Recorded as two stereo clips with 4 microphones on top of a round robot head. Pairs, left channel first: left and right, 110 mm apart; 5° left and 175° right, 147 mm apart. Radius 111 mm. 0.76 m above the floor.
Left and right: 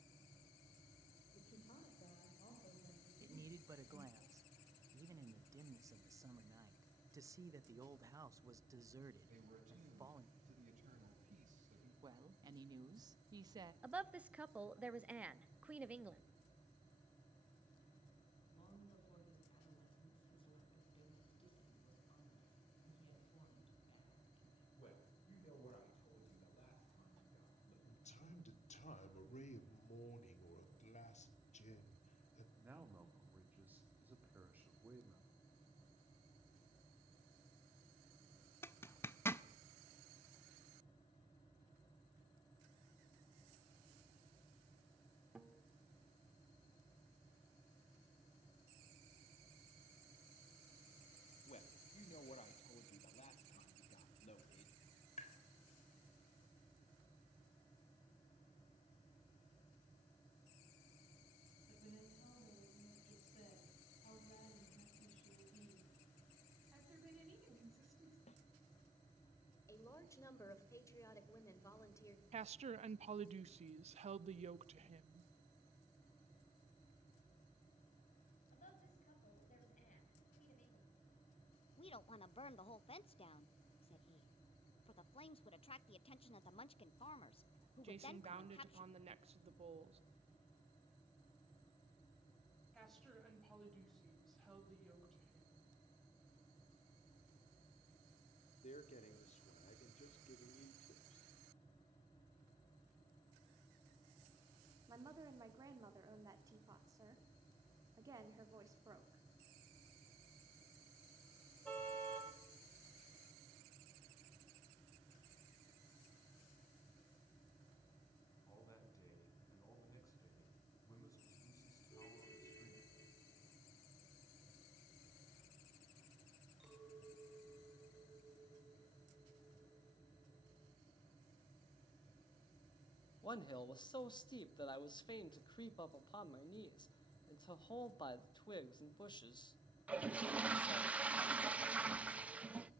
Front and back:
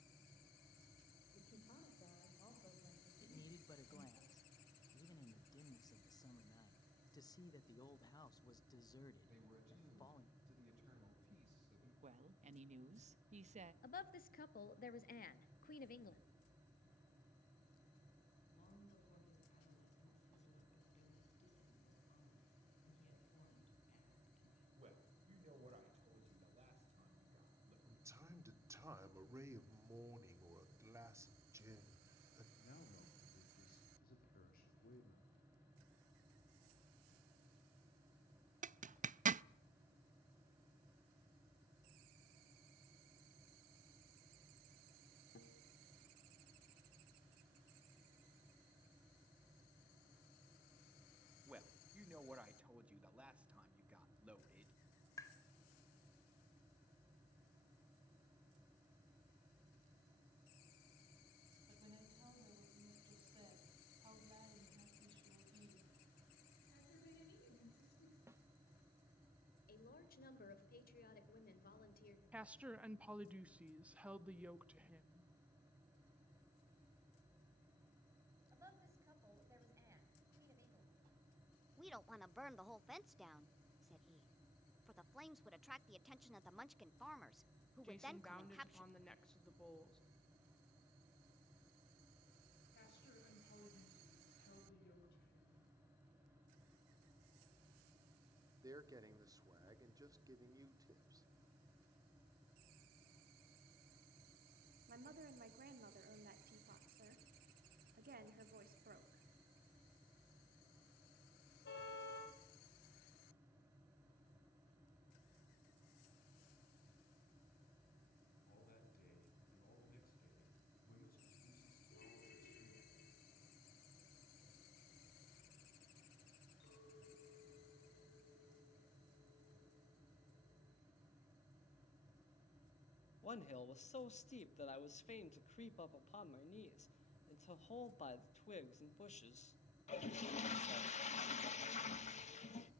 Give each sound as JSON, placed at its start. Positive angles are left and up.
{"t": 1.3, "sound": "a woman speaking", "azimuth_deg": 50, "distance_m": 3.5}
{"t": 3.2, "sound": "a man speaking", "azimuth_deg": -45, "distance_m": 0.9}
{"t": 9.3, "sound": "a man speaking", "azimuth_deg": -100, "distance_m": 5.5}
{"t": 12.0, "sound": "a woman speaking", "azimuth_deg": -140, "distance_m": 0.9}
{"t": 13.8, "sound": "a woman speaking", "azimuth_deg": -10, "distance_m": 1.1}
{"t": 18.5, "sound": "a woman speaking", "azimuth_deg": 50, "distance_m": 7.0}
{"t": 24.8, "sound": "a man speaking", "azimuth_deg": 135, "distance_m": 4.5}
{"t": 27.9, "sound": "a man speaking", "azimuth_deg": 110, "distance_m": 2.0}
{"t": 32.6, "sound": "a man speaking", "azimuth_deg": -15, "distance_m": 2.5}
{"t": 38.6, "sound": "a zipper", "azimuth_deg": 160, "distance_m": 0.6}
{"t": 45.4, "sound": "a guitar", "azimuth_deg": -5, "distance_m": 1.7}
{"t": 51.5, "sound": "a man speaking", "azimuth_deg": 100, "distance_m": 1.9}
{"t": 55.2, "sound": "tapping", "azimuth_deg": 75, "distance_m": 4.5}
{"t": 61.7, "sound": "a woman speaking", "azimuth_deg": 125, "distance_m": 6.5}
{"t": 66.7, "sound": "a woman speaking", "azimuth_deg": 0, "distance_m": 7.5}
{"t": 68.3, "sound": "a snare drum", "azimuth_deg": 110, "distance_m": 1.1}
{"t": 69.7, "sound": "a woman speaking", "azimuth_deg": 25, "distance_m": 3.0}
{"t": 72.3, "sound": "a woman speaking", "azimuth_deg": -95, "distance_m": 0.9}
{"t": 78.5, "sound": "a woman speaking", "azimuth_deg": 110, "distance_m": 5.5}
{"t": 81.8, "sound": "a woman speaking", "azimuth_deg": 95, "distance_m": 0.6}
{"t": 87.8, "sound": "a woman speaking", "azimuth_deg": -80, "distance_m": 1.9}
{"t": 92.7, "sound": "a woman speaking", "azimuth_deg": 5, "distance_m": 5.5}
{"t": 98.6, "sound": "a man speaking", "azimuth_deg": 115, "distance_m": 1.6}
{"t": 104.9, "sound": "a woman speaking", "azimuth_deg": -155, "distance_m": 2.5}
{"t": 111.7, "sound": "a car horn", "azimuth_deg": 10, "distance_m": 9.5}
{"t": 118.5, "sound": "a man speaking", "azimuth_deg": 30, "distance_m": 9.0}
{"t": 121.9, "sound": "a ringtone", "azimuth_deg": 25, "distance_m": 7.0}
{"t": 126.6, "sound": "a clink", "azimuth_deg": -10, "distance_m": 7.5}
{"t": 133.2, "sound": "a man speaking", "azimuth_deg": 45, "distance_m": 1.5}
{"t": 139.9, "sound": "a toilet flushing", "azimuth_deg": -15, "distance_m": 0.9}